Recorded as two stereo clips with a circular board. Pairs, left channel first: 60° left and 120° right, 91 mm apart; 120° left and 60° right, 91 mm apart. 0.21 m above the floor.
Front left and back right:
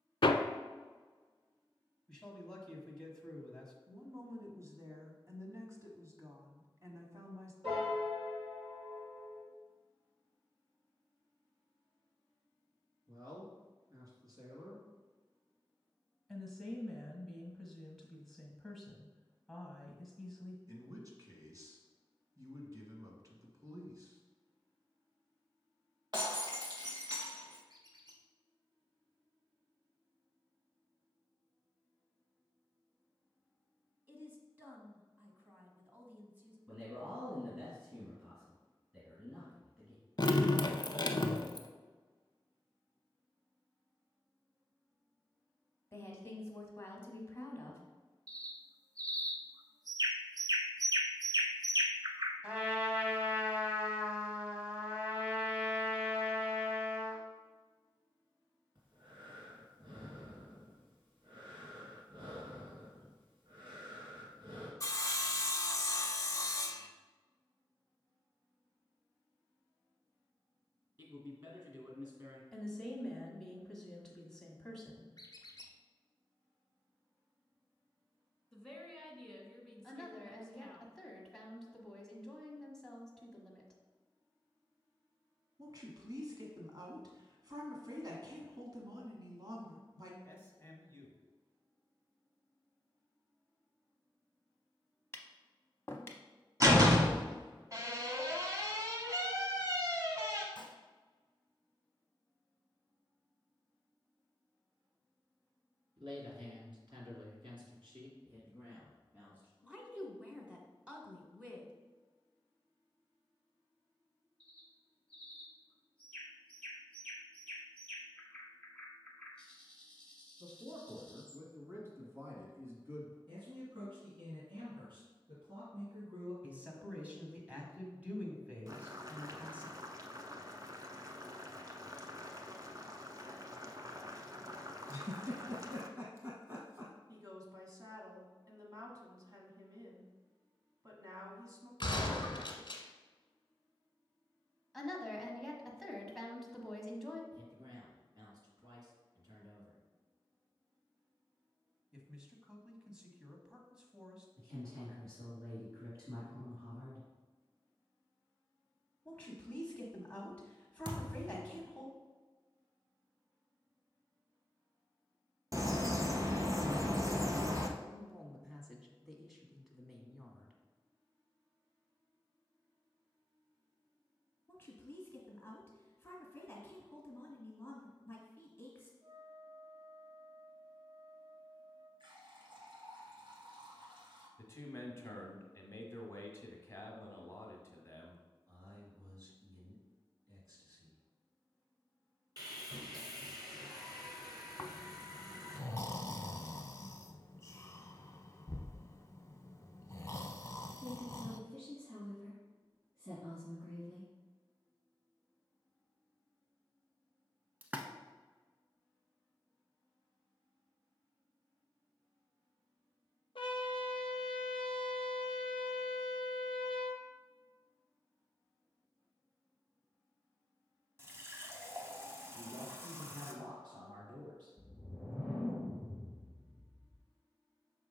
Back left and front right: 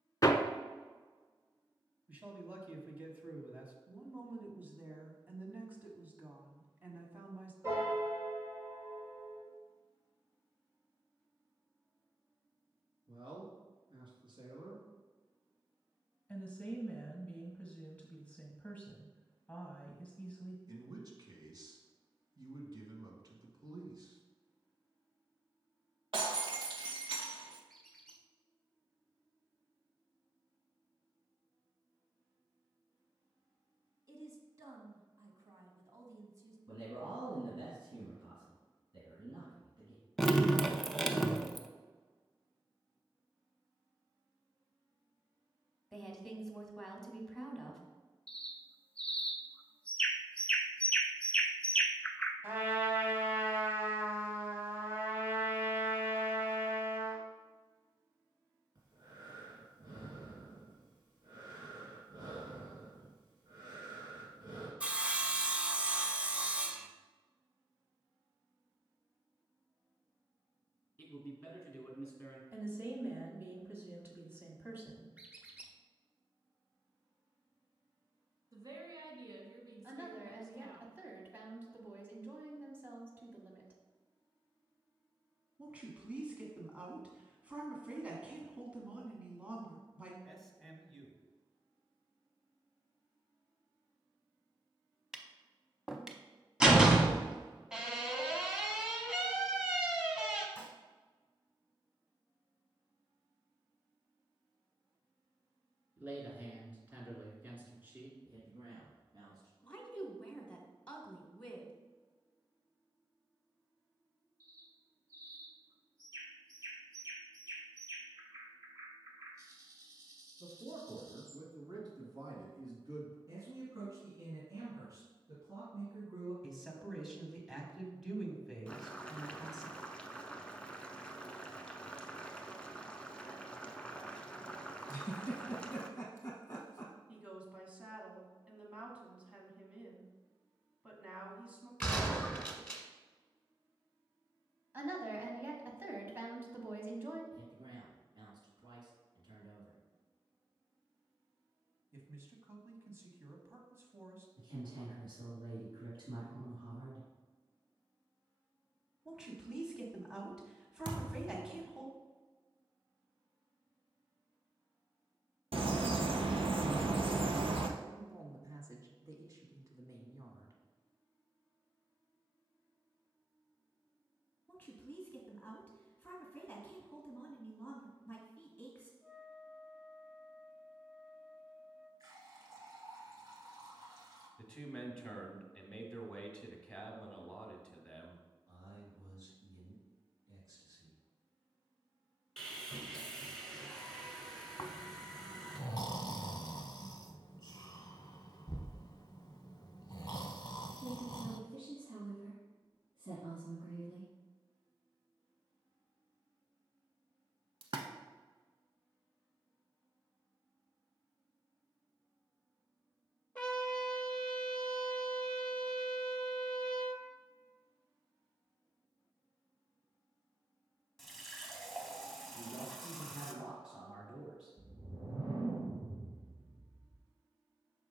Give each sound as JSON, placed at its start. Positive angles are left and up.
{"t": 0.2, "sound": "hammering", "azimuth_deg": 70, "distance_m": 0.5}
{"t": 2.1, "sound": "a man speaking", "azimuth_deg": -10, "distance_m": 1.1}
{"t": 3.9, "sound": "a woman speaking", "azimuth_deg": -115, "distance_m": 1.3}
{"t": 7.6, "sound": "a piano", "azimuth_deg": -115, "distance_m": 3.0}
{"t": 13.1, "sound": "a man speaking", "azimuth_deg": -75, "distance_m": 2.5}
{"t": 16.3, "sound": "a woman speaking", "azimuth_deg": 145, "distance_m": 1.4}
{"t": 20.7, "sound": "a man speaking", "azimuth_deg": -85, "distance_m": 1.7}
{"t": 26.1, "sound": "breaking glass", "azimuth_deg": -80, "distance_m": 2.0}
{"t": 27.7, "sound": "a squeak", "azimuth_deg": -155, "distance_m": 1.4}
{"t": 34.1, "sound": "a woman speaking", "azimuth_deg": -65, "distance_m": 1.3}
{"t": 36.7, "sound": "a man speaking", "azimuth_deg": -50, "distance_m": 3.0}
{"t": 40.2, "sound": "dripping", "azimuth_deg": 35, "distance_m": 0.6}
{"t": 45.9, "sound": "a woman speaking", "azimuth_deg": 40, "distance_m": 1.2}
{"t": 48.3, "sound": "a bird", "azimuth_deg": -165, "distance_m": 0.6}
{"t": 52.4, "sound": "a trumpet", "azimuth_deg": -70, "distance_m": 1.0}
{"t": 58.8, "sound": "breathing", "azimuth_deg": -95, "distance_m": 2.5}
{"t": 64.8, "sound": "sawing", "azimuth_deg": 15, "distance_m": 0.5}
{"t": 71.0, "sound": "a man speaking", "azimuth_deg": -170, "distance_m": 2.0}
{"t": 72.5, "sound": "a woman speaking", "azimuth_deg": -15, "distance_m": 1.6}
{"t": 75.2, "sound": "a squeak", "azimuth_deg": 15, "distance_m": 1.0}
{"t": 78.5, "sound": "a woman speaking", "azimuth_deg": -25, "distance_m": 1.7}
{"t": 79.8, "sound": "a woman speaking", "azimuth_deg": -20, "distance_m": 1.4}
{"t": 85.6, "sound": "a woman speaking", "azimuth_deg": -130, "distance_m": 1.4}
{"t": 90.2, "sound": "a man speaking", "azimuth_deg": 35, "distance_m": 1.2}
{"t": 95.1, "sound": "tapping", "azimuth_deg": 20, "distance_m": 0.7}
{"t": 96.6, "sound": "a door slam", "azimuth_deg": -140, "distance_m": 1.2}
{"t": 100.5, "sound": "dishes clattering", "azimuth_deg": 45, "distance_m": 1.3}
{"t": 106.0, "sound": "a man speaking", "azimuth_deg": -130, "distance_m": 2.5}
{"t": 108.2, "sound": "a man speaking", "azimuth_deg": -55, "distance_m": 1.6}
{"t": 109.6, "sound": "a woman speaking", "azimuth_deg": 175, "distance_m": 1.1}
{"t": 114.4, "sound": "a bird", "azimuth_deg": -15, "distance_m": 1.3}
{"t": 120.4, "sound": "a man speaking", "azimuth_deg": -70, "distance_m": 1.9}
{"t": 123.3, "sound": "a man speaking", "azimuth_deg": -105, "distance_m": 2.5}
{"t": 126.4, "sound": "a man speaking", "azimuth_deg": -145, "distance_m": 1.4}
{"t": 128.7, "sound": "boiling", "azimuth_deg": -165, "distance_m": 0.6}
{"t": 134.9, "sound": "a giggle", "azimuth_deg": 180, "distance_m": 1.6}
{"t": 137.1, "sound": "a woman speaking", "azimuth_deg": -130, "distance_m": 1.4}
{"t": 141.8, "sound": "a gunshot", "azimuth_deg": 45, "distance_m": 1.3}
{"t": 144.7, "sound": "a woman speaking", "azimuth_deg": -30, "distance_m": 1.2}
{"t": 147.3, "sound": "a man speaking", "azimuth_deg": -85, "distance_m": 2.5}
{"t": 151.9, "sound": "a man speaking", "azimuth_deg": -50, "distance_m": 1.1}
{"t": 154.4, "sound": "a woman speaking", "azimuth_deg": -75, "distance_m": 2.5}
{"t": 159.1, "sound": "a woman speaking", "azimuth_deg": 15, "distance_m": 1.0}
{"t": 160.8, "sound": "a thud", "azimuth_deg": -90, "distance_m": 1.3}
{"t": 165.5, "sound": "a bird", "azimuth_deg": -70, "distance_m": 0.9}
{"t": 167.8, "sound": "a man speaking", "azimuth_deg": -30, "distance_m": 1.4}
{"t": 174.5, "sound": "a woman speaking", "azimuth_deg": 80, "distance_m": 1.5}
{"t": 179.0, "sound": "a flute", "azimuth_deg": -145, "distance_m": 0.8}
{"t": 182.0, "sound": "a running tap", "azimuth_deg": -100, "distance_m": 1.6}
{"t": 184.4, "sound": "a man speaking", "azimuth_deg": 50, "distance_m": 1.2}
{"t": 188.5, "sound": "a man speaking", "azimuth_deg": -90, "distance_m": 2.5}
{"t": 192.4, "sound": "sawing", "azimuth_deg": -155, "distance_m": 1.5}
{"t": 194.6, "sound": "snoring", "azimuth_deg": 105, "distance_m": 0.5}
{"t": 200.8, "sound": "a woman speaking", "azimuth_deg": -75, "distance_m": 2.5}
{"t": 207.6, "sound": "a splash", "azimuth_deg": -50, "distance_m": 0.7}
{"t": 213.3, "sound": "a trumpet", "azimuth_deg": 50, "distance_m": 0.8}
{"t": 221.0, "sound": "a running tap", "azimuth_deg": -150, "distance_m": 0.9}
{"t": 222.3, "sound": "a man speaking", "azimuth_deg": -135, "distance_m": 1.8}
{"t": 224.6, "sound": "a whoosh", "azimuth_deg": -40, "distance_m": 1.8}